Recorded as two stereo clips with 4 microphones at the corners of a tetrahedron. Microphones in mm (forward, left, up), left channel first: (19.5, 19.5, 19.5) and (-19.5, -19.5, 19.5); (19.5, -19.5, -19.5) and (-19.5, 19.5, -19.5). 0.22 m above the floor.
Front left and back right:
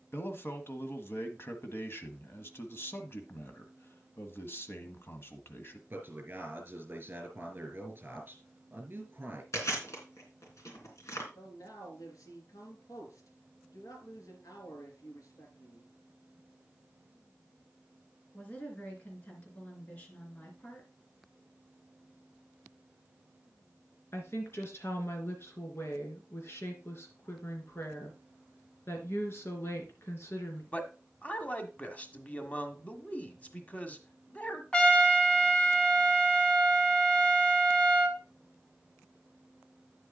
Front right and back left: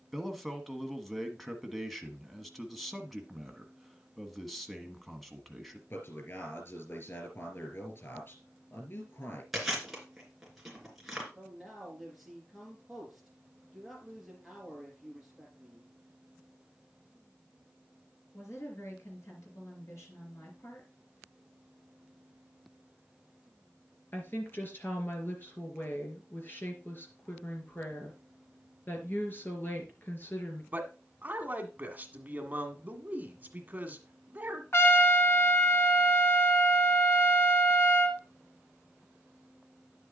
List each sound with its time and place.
0.1 s a man speaking: 45° left, 1.3 m
5.9 s a man speaking: 85° right, 3.5 m
9.5 s chewing: 50° left, 3 m
11.3 s a man speaking: 50° left, 4 m
18.3 s a woman speaking: 15° right, 4 m
24.1 s a woman speaking: 5° left, 3.5 m
30.7 s a man speaking: 95° left, 1.5 m
34.7 s a trumpet: 20° right, 1.6 m